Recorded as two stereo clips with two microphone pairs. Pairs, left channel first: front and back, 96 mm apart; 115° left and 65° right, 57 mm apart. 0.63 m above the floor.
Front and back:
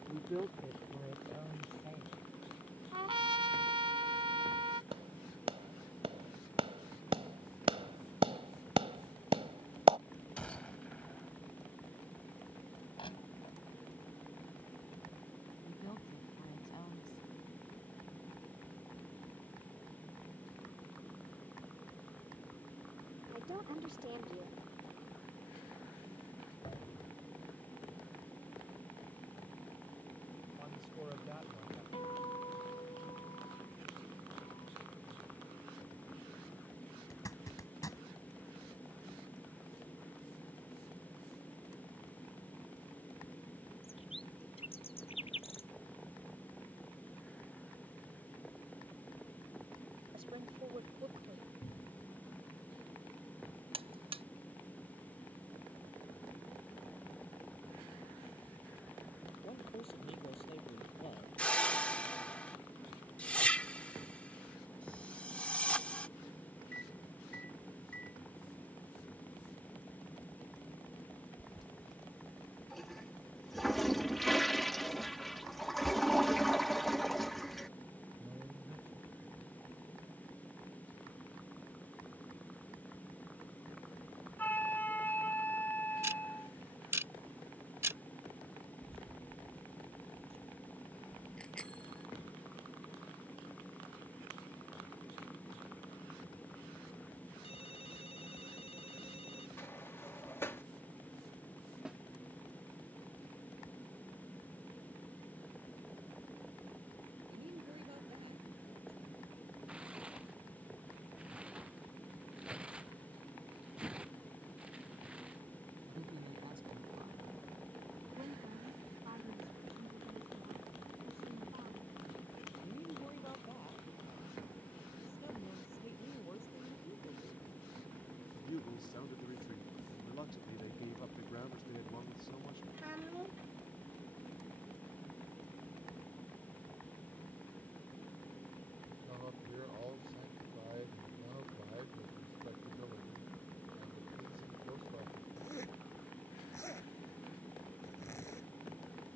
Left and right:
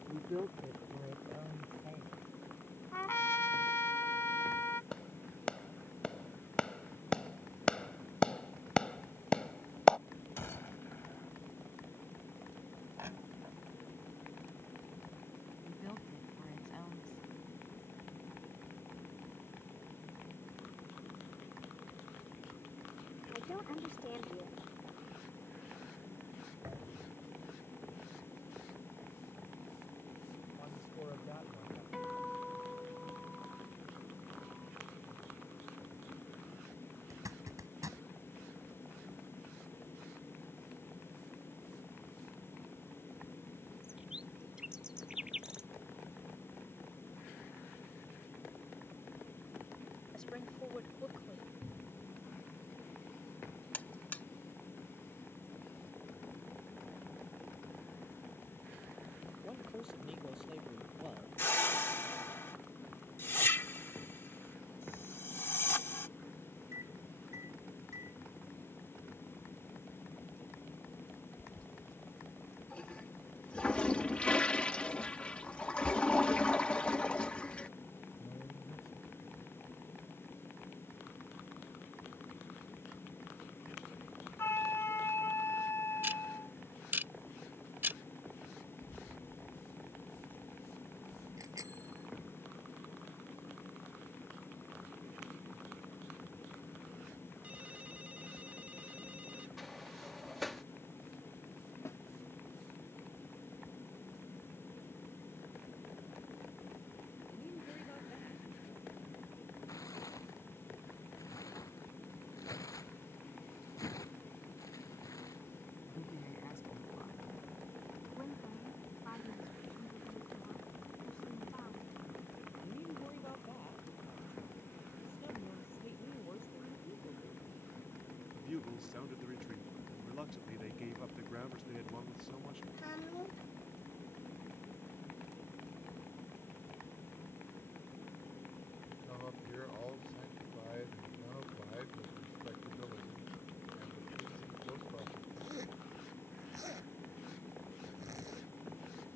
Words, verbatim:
We built it for its own sake. We built it for its own sake. I don't understand you. Of that one. Spring forward quickly. One close Negro slavery club. Bugles sounded the retreat, and reluctantly they gave up the ground which they had won with so much. Mommy? Come up here all sanctified and well applied with respectability and the pleasing for profit.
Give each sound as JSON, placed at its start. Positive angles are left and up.
{"t": 0.1, "sound": "a woman speaking", "azimuth_deg": -100}
{"t": 2.9, "sound": "a trumpet", "azimuth_deg": 160}
{"t": 4.9, "sound": "a clap", "azimuth_deg": -175}
{"t": 10.4, "sound": "a gunshot", "azimuth_deg": 80}
{"t": 13.0, "sound": "crushing", "azimuth_deg": -25}
{"t": 15.6, "sound": "a woman speaking", "azimuth_deg": 40}
{"t": 23.3, "sound": "a woman speaking", "azimuth_deg": 160}
{"t": 26.6, "sound": "a thud", "azimuth_deg": -40}
{"t": 30.6, "sound": "a man speaking", "azimuth_deg": 95}
{"t": 31.9, "sound": "a guitar", "azimuth_deg": 25}
{"t": 37.1, "sound": "a zipper", "azimuth_deg": -55}
{"t": 43.8, "sound": "a bird", "azimuth_deg": 10}
{"t": 50.1, "sound": "a woman speaking", "azimuth_deg": -170}
{"t": 51.6, "sound": "a cupboard door", "azimuth_deg": 20}
{"t": 53.7, "sound": "a buzzer", "azimuth_deg": 175}
{"t": 59.4, "sound": "a man speaking", "azimuth_deg": 15}
{"t": 61.4, "sound": "a whoosh", "azimuth_deg": 75}
{"t": 66.7, "sound": "a microwave", "azimuth_deg": -75}
{"t": 71.4, "sound": "a toilet flushing", "azimuth_deg": 85}
{"t": 78.2, "sound": "a man speaking", "azimuth_deg": 115}
{"t": 84.4, "sound": "a flute", "azimuth_deg": 75}
{"t": 86.0, "sound": "ticking", "azimuth_deg": -115}
{"t": 88.8, "sound": "keys jangling", "azimuth_deg": 175}
{"t": 91.4, "sound": "a bicycle bell", "azimuth_deg": -80}
{"t": 97.4, "sound": "a ringtone", "azimuth_deg": 5}
{"t": 99.6, "sound": "a sliding door", "azimuth_deg": 25}
{"t": 101.8, "sound": "a snare drum", "azimuth_deg": 105}
{"t": 107.3, "sound": "a woman speaking", "azimuth_deg": 170}
{"t": 109.7, "sound": "tearing paper", "azimuth_deg": 105}
{"t": 115.9, "sound": "a man speaking", "azimuth_deg": 155}
{"t": 118.2, "sound": "a woman speaking", "azimuth_deg": -175}
{"t": 122.6, "sound": "a woman speaking", "azimuth_deg": 65}
{"t": 128.3, "sound": "a man speaking", "azimuth_deg": 5}
{"t": 132.7, "sound": "a child speaking", "azimuth_deg": 115}
{"t": 138.9, "sound": "a man speaking", "azimuth_deg": 180}
{"t": 145.4, "sound": "a zipper", "azimuth_deg": -60}